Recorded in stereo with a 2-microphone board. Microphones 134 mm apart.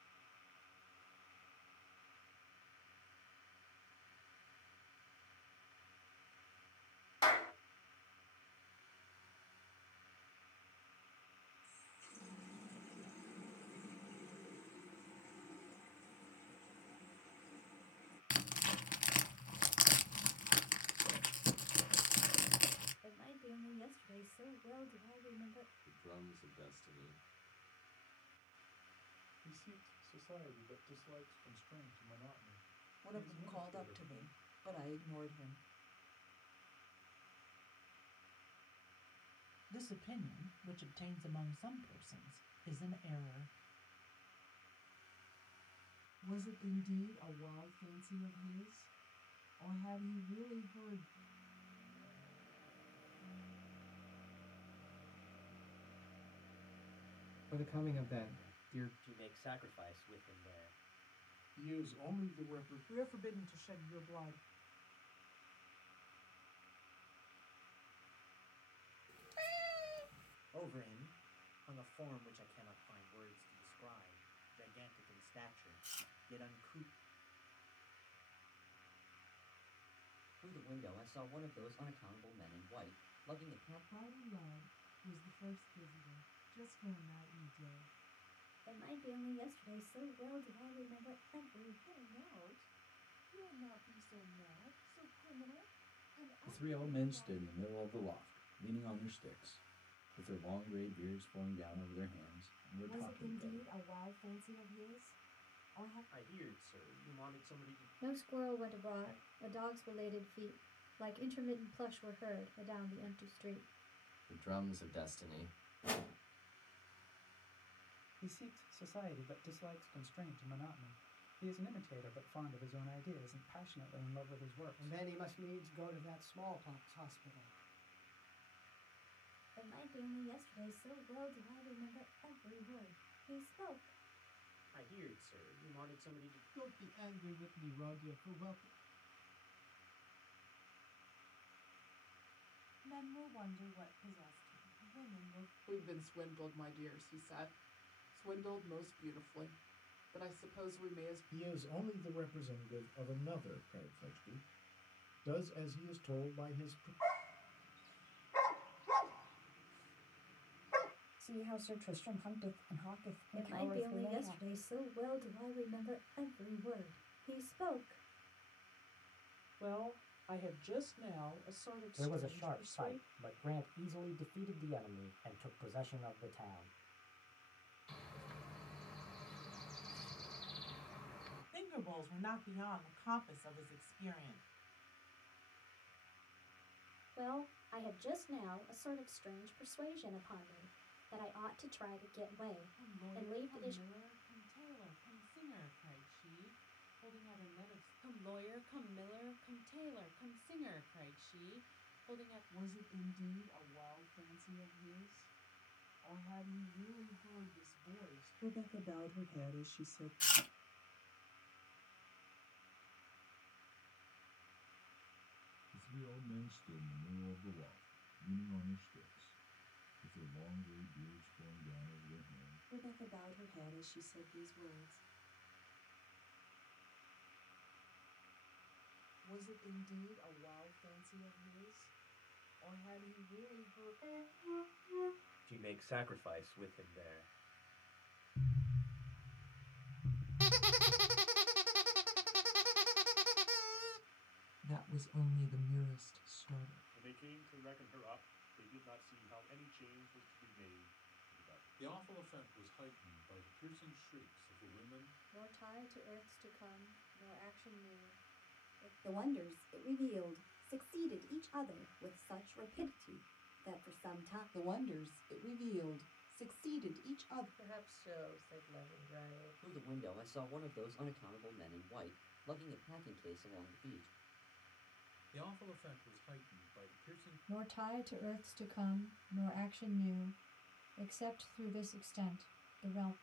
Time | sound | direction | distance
7.2 | a clap | 40° left (ahead or behind) | 1.5 m
11.6 | a running tap | 20° left (ahead or behind) | 0.9 m
18.3 | tearing paper | 85° left | 0.5 m
23.0 | a woman speaking | 15° left (ahead or behind) | 1.0 m
25.9 | a man speaking | 45° left (ahead or behind) | 1.5 m
29.4 | a man speaking | 25° right (ahead or behind) | 1.4 m
33.0 | a woman speaking | centre (ahead or behind) | 1.1 m
39.7 | a woman speaking | 35° left (ahead or behind) | 2.0 m
46.2 | a woman speaking | 40° left (ahead or behind) | 2 m
51.1 | a microwave | 50° left (ahead or behind) | 0.9 m
57.5 | a man speaking | 20° left (ahead or behind) | 1.0 m
59.0 | a man speaking | 40° left (ahead or behind) | 1.6 m
61.6 | a man speaking | 15° left (ahead or behind) | 1.8 m
62.9 | a woman speaking | 25° left (ahead or behind) | 1.4 m
69.1 | a cat meowing | 40° right (ahead or behind) | 0.6 m
70.5 | a man speaking | 20° right (ahead or behind) | 1.1 m
75.8 | chewing | 65° right (ahead or behind) | 0.9 m
80.4 | a man speaking | 10° right (ahead or behind) | 1.4 m
83.9 | a woman speaking | 45° left (ahead or behind) | 2 m
88.7 | a woman speaking | 25° right (ahead or behind) | 1.1 m
91.9 | a woman speaking | 25° right (ahead or behind) | 1.2 m
96.5 | a man speaking | 45° left (ahead or behind) | 1.3 m
102.9 | a woman speaking | 40° left (ahead or behind) | 1.9 m
106.1 | a man speaking | 30° left (ahead or behind) | 1.5 m
108.0 | a woman speaking | 25° right (ahead or behind) | 0.9 m
114.3 | a man speaking | 35° left (ahead or behind) | 1.4 m
115.8 | a whoosh | 15° left (ahead or behind) | 1.7 m
118.2 | a man speaking | 20° left (ahead or behind) | 1.1 m
124.8 | a man speaking | 30° right (ahead or behind) | 1.4 m
129.6 | a woman speaking | 20° left (ahead or behind) | 1.6 m
134.7 | a man speaking | 25° right (ahead or behind) | 1.4 m
136.6 | a man speaking | 40° right (ahead or behind) | 1.7 m
142.8 | a woman speaking | centre (ahead or behind) | 1.7 m
145.7 | a woman speaking | 5° right (ahead or behind) | 1.5 m
151.3 | a man speaking | 25° left (ahead or behind) | 1.0 m
157.0 | a dog barking | 25° left (ahead or behind) | 0.9 m
161.2 | a woman speaking | 20° right (ahead or behind) | 1.8 m
163.3 | a woman speaking | 25° right (ahead or behind) | 1.0 m
169.6 | a woman speaking | 30° right (ahead or behind) | 1.0 m
172.0 | a man speaking | 30° right (ahead or behind) | 1.6 m
177.9 | a bird | 5° left (ahead or behind) | 1.1 m
181.5 | a woman speaking | 20° left (ahead or behind) | 1.5 m
187.2 | a woman speaking | 30° right (ahead or behind) | 1.2 m
192.8 | a woman speaking | 35° left (ahead or behind) | 1.9 m
198.0 | a woman speaking | 30° right (ahead or behind) | 1.0 m
202.5 | a woman speaking | 10° left (ahead or behind) | 1.5 m
208.4 | a woman speaking | 20° left (ahead or behind) | 0.9 m
210.2 | chewing | 80° left | 0.6 m
215.7 | a man speaking | 45° left (ahead or behind) | 2 m
222.7 | a woman speaking | 30° left (ahead or behind) | 1.5 m
229.2 | a woman speaking | 35° left (ahead or behind) | 1.1 m
234.0 | a flute | 30° right (ahead or behind) | 1.2 m
235.5 | a man speaking | 20° right (ahead or behind) | 0.9 m
238.4 | an explosion | 55° left (ahead or behind) | 0.5 m
240.4 | a squeak | 15° right (ahead or behind) | 0.5 m
244.6 | a woman speaking | 45° left (ahead or behind) | 1.9 m
246.9 | a man speaking | 15° right (ahead or behind) | 1.3 m
251.8 | a man speaking | 35° left (ahead or behind) | 1.8 m
255.3 | a woman speaking | 25° right (ahead or behind) | 1.0 m
259.0 | a woman speaking | 15° right (ahead or behind) | 1.6 m
264.5 | a woman speaking | 40° left (ahead or behind) | 1.5 m
267.6 | a woman speaking | 25° right (ahead or behind) | 1.1 m
269.6 | a man speaking | 5° right (ahead or behind) | 1.1 m
275.3 | a man speaking | 15° right (ahead or behind) | 0.9 m
277.5 | a woman speaking | 40° right (ahead or behind) | 1.4 m